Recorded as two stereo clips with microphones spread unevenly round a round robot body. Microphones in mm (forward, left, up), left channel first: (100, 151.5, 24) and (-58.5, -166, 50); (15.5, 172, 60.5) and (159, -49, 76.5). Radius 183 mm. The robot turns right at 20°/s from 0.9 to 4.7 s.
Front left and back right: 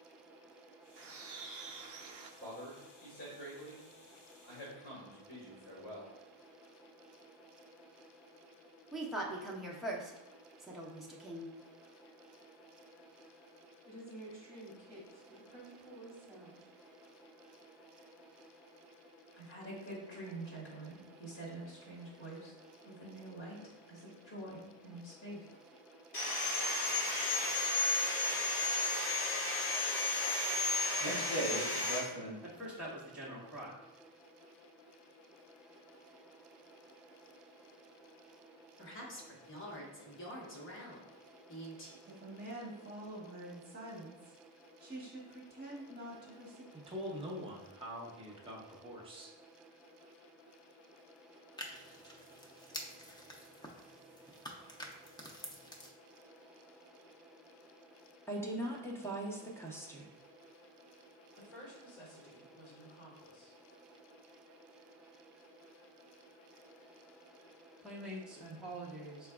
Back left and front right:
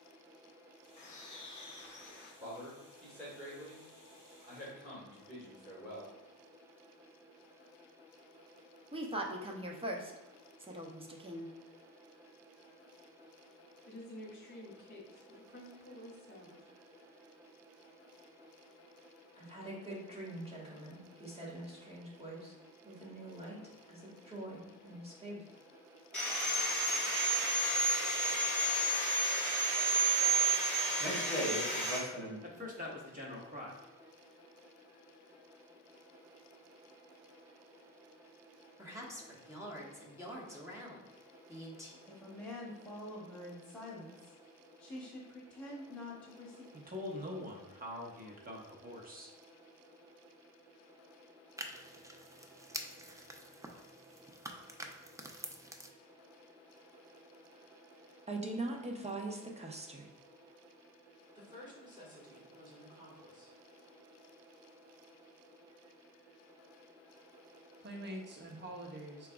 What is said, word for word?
Father, he said gravely, I have come to bid you farewell. We thought we'd come here first, said old Mister King. It is an extreme case, but the principle is sound. I've had a good dream, gentlemen, he said in a strange voice, with a new light as of joy in his face. Next day, Weston... At first that was the general cry. Perhaps for yards and yards around. The if a man followed her in silence, she should pretend not to receive. He told no one how he had got the horse. I do not advise the custard. The first necessity was an accomplice. Playmates and holidays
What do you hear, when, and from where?
1.0 s a bird: 175° right, 0.5 m; by 2.3 s 150° right, 0.5 m
2.4 s a man speaking: 10° right, 1.7 m; by 6.2 s 35° left, 1.7 m
8.9 s a woman speaking: 15° right, 0.7 m
13.9 s a woman speaking: 135° left, 1.2 m
19.4 s a woman speaking: 10° left, 1.9 m
26.1 s sawing: 35° left, 2 m
31.0 s a man speaking: 40° left, 1.8 m
32.4 s a man speaking: 25° right, 1.2 m
38.8 s a woman speaking: 25° left, 1.3 m
42.0 s a woman speaking: 160° right, 0.9 m
46.7 s a man speaking: 50° right, 0.8 m
51.6 s tearing paper: 15° left, 0.5 m
58.3 s a woman speaking: 5° right, 0.7 m
61.4 s a woman speaking: 15° left, 2.0 m
67.8 s a woman speaking: 25° right, 0.8 m